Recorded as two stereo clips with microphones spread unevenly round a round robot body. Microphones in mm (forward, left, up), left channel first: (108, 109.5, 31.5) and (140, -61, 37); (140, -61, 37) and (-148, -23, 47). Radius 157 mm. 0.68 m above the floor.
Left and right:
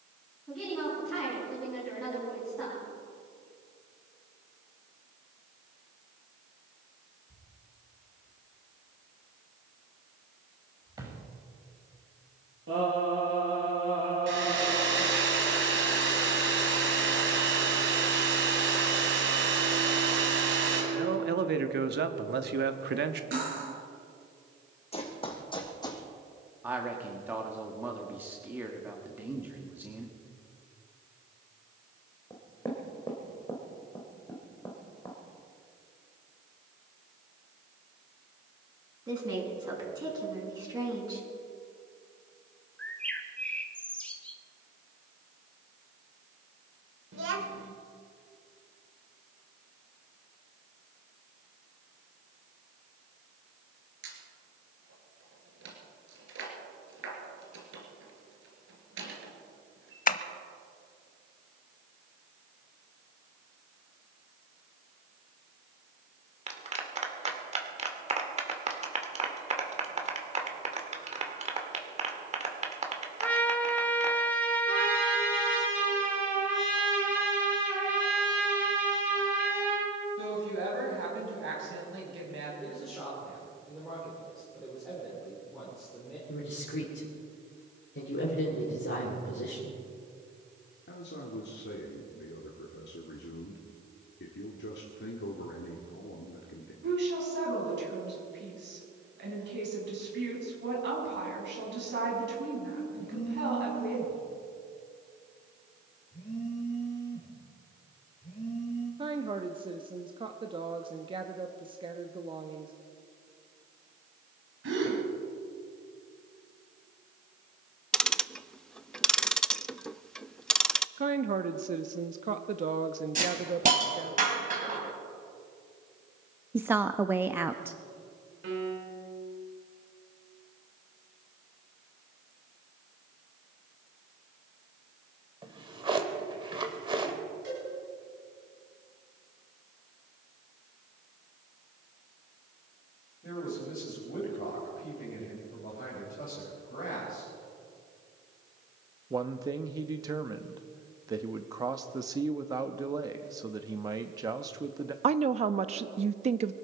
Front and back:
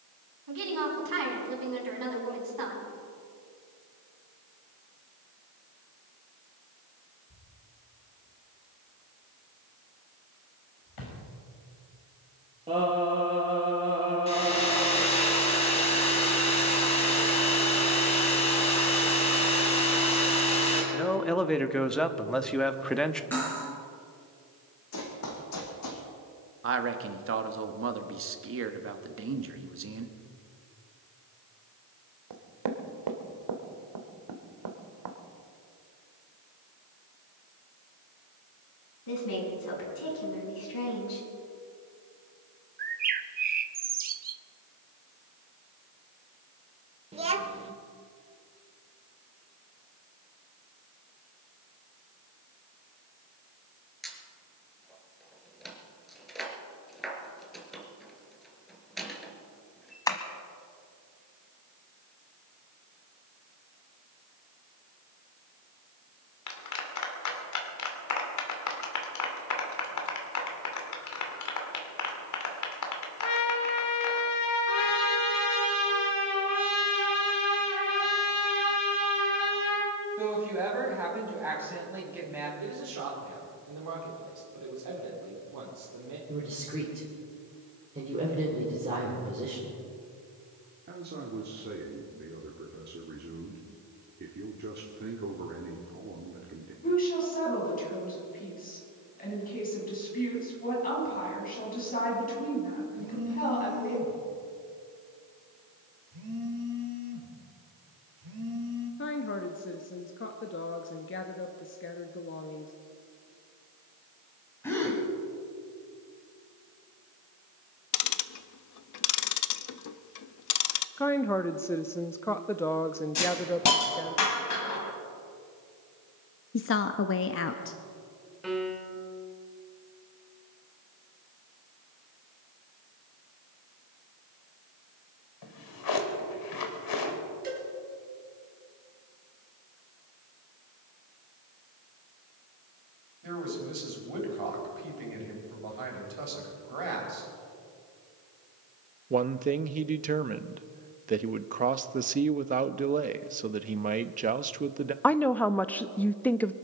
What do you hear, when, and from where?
0.5 s a woman speaking: 170° right, 6.5 m
7.3 s a thud: 15° right, 7.5 m
12.7 s singing: 115° right, 7 m
14.3 s a hair dryer: 80° right, 3 m
20.9 s a man speaking: 95° right, 0.9 m
23.3 s cutlery clinking: 90° right, 7.5 m
24.9 s running footsteps: 45° left, 3.5 m; by 26.0 s 30° left, 3 m
26.6 s a man speaking: 160° right, 1.3 m
32.3 s knocking: straight behind, 1.6 m
39.1 s a woman speaking: 15° right, 6.5 m
42.8 s a bird: 170° left, 0.7 m
47.1 s a child speaking: 115° right, 1.2 m
54.0 s a squeak: 95° right, 2.5 m
60.1 s tapping: 70° left, 0.7 m
66.5 s a clap: 30° right, 2.5 m
73.2 s a trumpet: 20° left, 1.9 m
74.7 s a trumpet: 40° right, 7.5 m
80.2 s a woman speaking: 105° right, 4.5 m
82.6 s a man speaking: 170° right, 2.5 m
86.3 s a man speaking: 100° left, 2.5 m
90.9 s a man speaking: 115° left, 1.4 m
96.8 s a woman speaking: 70° right, 6.5 m
103.0 s a phone buzzing: 160° left, 2.5 m
109.0 s a woman speaking: 25° right, 1.0 m
114.6 s a gasp: 90° right, 3.5 m
117.9 s ticking: 15° left, 0.5 m
121.0 s a woman speaking: 85° right, 0.6 m
123.2 s a hiss: 35° right, 3.5 m
126.5 s a woman speaking: straight ahead, 0.6 m
128.4 s a piano: 95° right, 2 m
135.4 s a drawer: 15° right, 1.9 m
137.4 s a cowbell: 125° right, 4 m
143.2 s a man speaking: 160° left, 4.5 m
149.1 s a man speaking: 140° right, 0.5 m
155.0 s a woman speaking: 85° right, 0.5 m